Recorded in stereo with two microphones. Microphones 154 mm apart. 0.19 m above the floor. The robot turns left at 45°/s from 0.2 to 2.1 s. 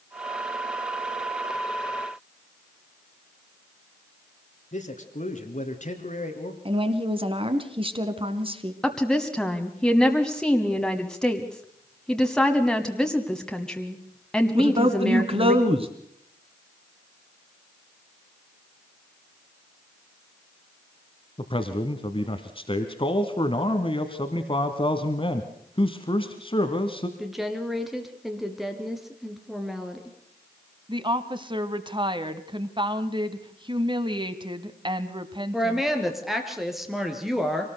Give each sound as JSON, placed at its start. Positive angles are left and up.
{"t": 4.7, "sound": "a man speaking", "side_deg": 55, "distance_m": 2.5}
{"t": 6.7, "sound": "a woman speaking", "side_deg": -35, "distance_m": 1.9}
{"t": 8.8, "sound": "a woman speaking", "side_deg": 5, "distance_m": 1.3}
{"t": 14.6, "sound": "a man speaking", "side_deg": -40, "distance_m": 1.7}
{"t": 21.4, "sound": "a man speaking", "side_deg": 35, "distance_m": 1.3}
{"t": 27.2, "sound": "a woman speaking", "side_deg": 0, "distance_m": 2.5}
{"t": 30.9, "sound": "a woman speaking", "side_deg": -30, "distance_m": 1.3}
{"t": 35.5, "sound": "a woman speaking", "side_deg": 0, "distance_m": 3.0}